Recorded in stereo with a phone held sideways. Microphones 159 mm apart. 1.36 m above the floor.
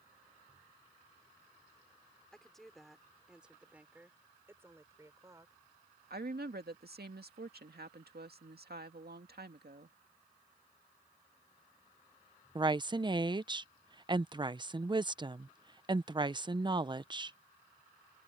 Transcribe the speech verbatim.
I could do that, answered the banker. It's only three o'clock. I remember that the same misfortune happened to us in this hive a long time ago. Thrice in age, and thrice in wisdom, and thrice in knowledge.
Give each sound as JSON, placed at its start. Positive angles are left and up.
{"t": 2.3, "sound": "a woman speaking", "side_deg": 5}
{"t": 6.1, "sound": "a woman speaking", "side_deg": -85}
{"t": 12.6, "sound": "a woman speaking", "side_deg": -30}